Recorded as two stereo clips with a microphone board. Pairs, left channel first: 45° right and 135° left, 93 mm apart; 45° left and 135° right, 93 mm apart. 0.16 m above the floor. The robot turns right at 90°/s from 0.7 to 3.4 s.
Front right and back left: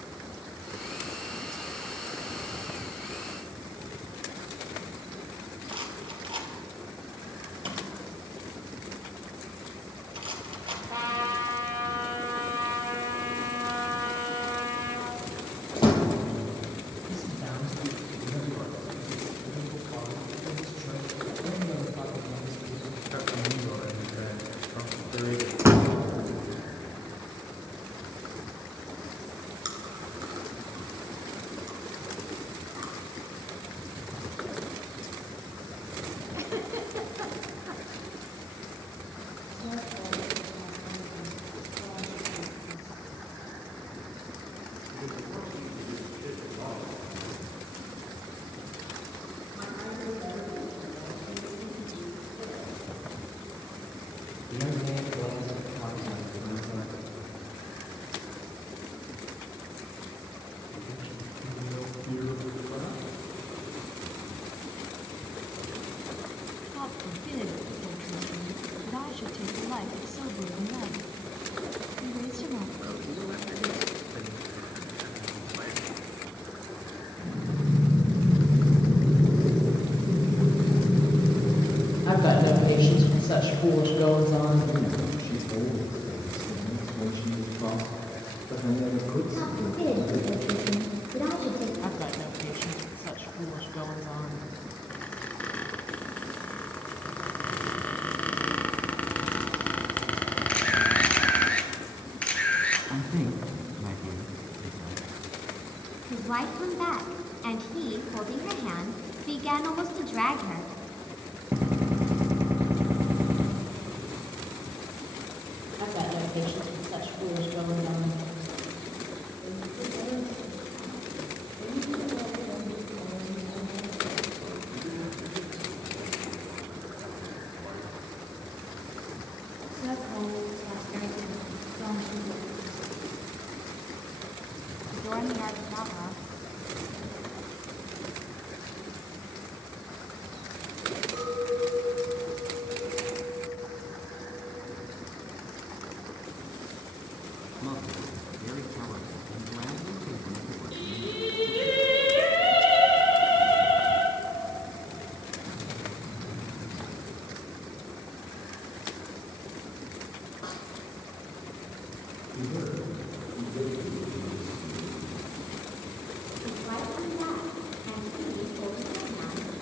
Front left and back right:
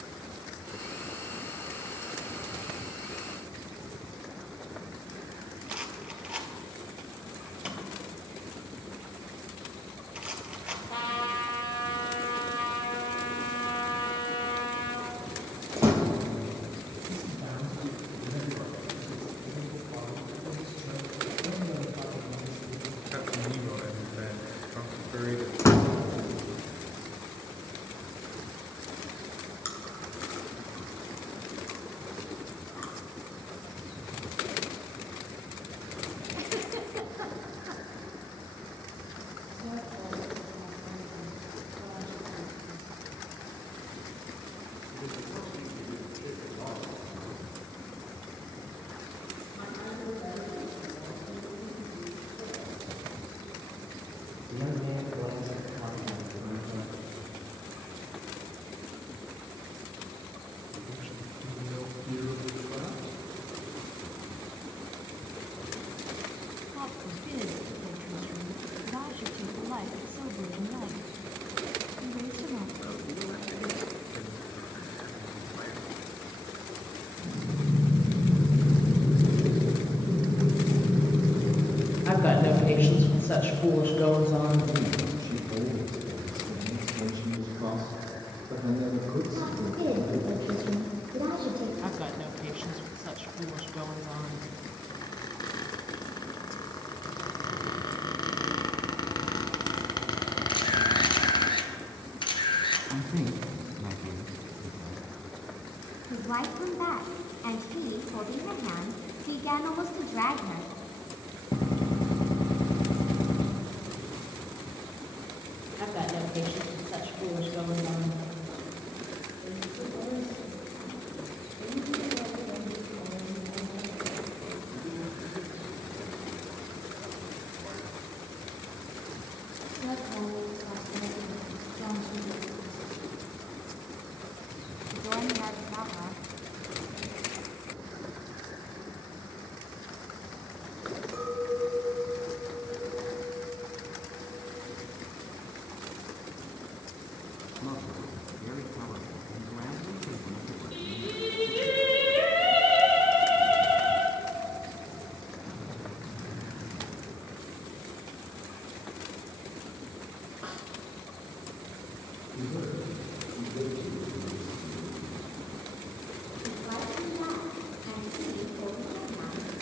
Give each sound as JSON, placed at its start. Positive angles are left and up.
{"t": 5.7, "sound": "a rattle", "azimuth_deg": 145, "distance_m": 2.0}
{"t": 10.9, "sound": "a trumpet", "azimuth_deg": 85, "distance_m": 2.5}
{"t": 15.8, "sound": "a door slam", "azimuth_deg": -75, "distance_m": 3.0}
{"t": 17.1, "sound": "a man speaking", "azimuth_deg": -130, "distance_m": 5.0}
{"t": 23.1, "sound": "a man speaking", "azimuth_deg": -60, "distance_m": 2.5}
{"t": 25.6, "sound": "a door slam", "azimuth_deg": 85, "distance_m": 1.3}
{"t": 29.6, "sound": "chewing", "azimuth_deg": 100, "distance_m": 2.0}
{"t": 36.3, "sound": "a giggle", "azimuth_deg": 180, "distance_m": 0.9}
{"t": 39.5, "sound": "a woman speaking", "azimuth_deg": -100, "distance_m": 5.0}
{"t": 44.9, "sound": "a man speaking", "azimuth_deg": 70, "distance_m": 5.5}
{"t": 49.5, "sound": "a woman speaking", "azimuth_deg": 45, "distance_m": 6.0}
{"t": 54.5, "sound": "a man speaking", "azimuth_deg": -105, "distance_m": 3.5}
{"t": 60.7, "sound": "a man speaking", "azimuth_deg": -45, "distance_m": 4.0}
{"t": 66.7, "sound": "a woman speaking", "azimuth_deg": -120, "distance_m": 1.0}
{"t": 72.8, "sound": "a man speaking", "azimuth_deg": 85, "distance_m": 1.6}
{"t": 77.2, "sound": "breathing", "azimuth_deg": 65, "distance_m": 7.0}
{"t": 82.0, "sound": "a woman speaking", "azimuth_deg": -20, "distance_m": 3.5}
{"t": 84.6, "sound": "a man speaking", "azimuth_deg": -95, "distance_m": 4.5}
{"t": 89.3, "sound": "a woman speaking", "azimuth_deg": -110, "distance_m": 2.5}
{"t": 91.8, "sound": "a woman speaking", "azimuth_deg": -70, "distance_m": 1.1}
{"t": 94.9, "sound": "a squeak", "azimuth_deg": 25, "distance_m": 0.8}
{"t": 100.5, "sound": "a camera shutter", "azimuth_deg": 30, "distance_m": 1.3}
{"t": 102.9, "sound": "a man speaking", "azimuth_deg": 175, "distance_m": 1.2}
{"t": 106.1, "sound": "a woman speaking", "azimuth_deg": 35, "distance_m": 1.1}
{"t": 111.5, "sound": "a gunshot", "azimuth_deg": 70, "distance_m": 1.6}
{"t": 115.8, "sound": "a woman speaking", "azimuth_deg": 155, "distance_m": 3.0}
{"t": 119.4, "sound": "a woman speaking", "azimuth_deg": 15, "distance_m": 7.0}
{"t": 124.4, "sound": "a man speaking", "azimuth_deg": 155, "distance_m": 2.5}
{"t": 129.7, "sound": "a woman speaking", "azimuth_deg": 55, "distance_m": 3.0}
{"t": 134.9, "sound": "a woman speaking", "azimuth_deg": -90, "distance_m": 1.0}
{"t": 141.1, "sound": "a clink", "azimuth_deg": 160, "distance_m": 1.4}
{"t": 147.6, "sound": "a man speaking", "azimuth_deg": 55, "distance_m": 1.2}
{"t": 150.7, "sound": "singing", "azimuth_deg": -35, "distance_m": 4.0}
{"t": 155.4, "sound": "an explosion", "azimuth_deg": -35, "distance_m": 1.6}
{"t": 160.4, "sound": "a snare drum", "azimuth_deg": -65, "distance_m": 1.3}
{"t": 162.3, "sound": "a man speaking", "azimuth_deg": 25, "distance_m": 4.5}
{"t": 166.4, "sound": "a woman speaking", "azimuth_deg": 5, "distance_m": 4.5}